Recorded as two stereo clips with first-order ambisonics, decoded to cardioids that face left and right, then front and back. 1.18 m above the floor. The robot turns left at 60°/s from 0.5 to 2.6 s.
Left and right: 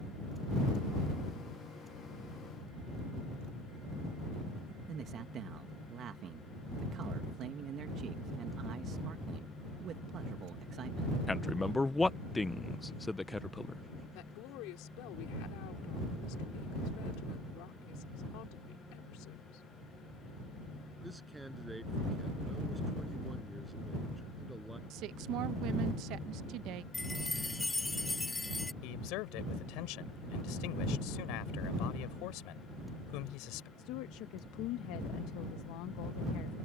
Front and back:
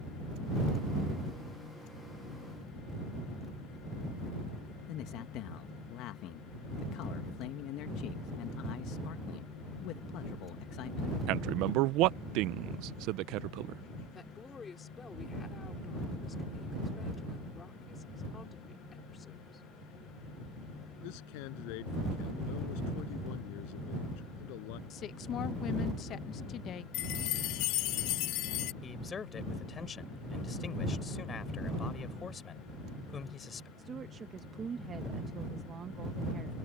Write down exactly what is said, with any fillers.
Then they sat down, laughing, the color flaming in their cheeks and eyes sparkling with pleasurable excitement. Can't remember what things, said the caterpillar. That glorious spell we had out on Mister Eagle's regiment of Rockies has haunted me ever since. This candidate for Canada was twenty-one years of age and a life. Six more women sentenced today. He observed it with attention and distinguished soon after a body of horsemen, whom he suspected. Stuart shook his plumed head until his long golden hair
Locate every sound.
4.9 s a man speaking: 35° right
11.3 s a man speaking: 170° left
14.2 s a woman speaking: 70° left
21.0 s a man speaking: 5° right
24.9 s a woman speaking: 55° right
26.9 s a chime: 10° left
28.8 s a man speaking: 70° left
33.8 s a woman speaking: 115° left